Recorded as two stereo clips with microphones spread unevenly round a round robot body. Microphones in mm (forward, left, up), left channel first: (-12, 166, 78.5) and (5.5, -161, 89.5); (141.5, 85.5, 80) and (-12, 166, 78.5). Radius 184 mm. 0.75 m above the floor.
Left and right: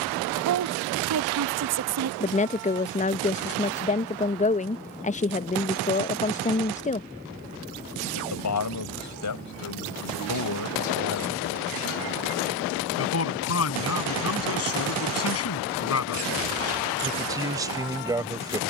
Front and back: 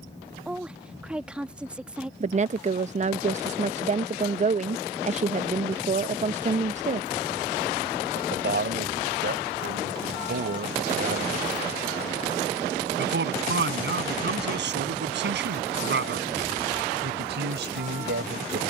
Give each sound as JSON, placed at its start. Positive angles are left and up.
{"t": 0.5, "sound": "a woman speaking", "azimuth_deg": -125}
{"t": 2.2, "sound": "a woman speaking", "azimuth_deg": 145}
{"t": 8.2, "sound": "a man speaking", "azimuth_deg": 130}
{"t": 13.0, "sound": "a man speaking", "azimuth_deg": 140}
{"t": 17.0, "sound": "a man speaking", "azimuth_deg": -165}